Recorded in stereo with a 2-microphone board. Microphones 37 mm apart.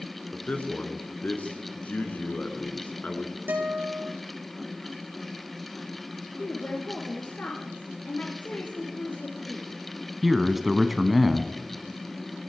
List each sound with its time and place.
0.3 s a man speaking: 40° left (ahead or behind), 2 m
3.5 s a guitar: 75° right (ahead or behind), 5 m
6.4 s a woman speaking: 50° left (ahead or behind), 2.5 m
10.2 s a man speaking: 5° right (ahead or behind), 1.0 m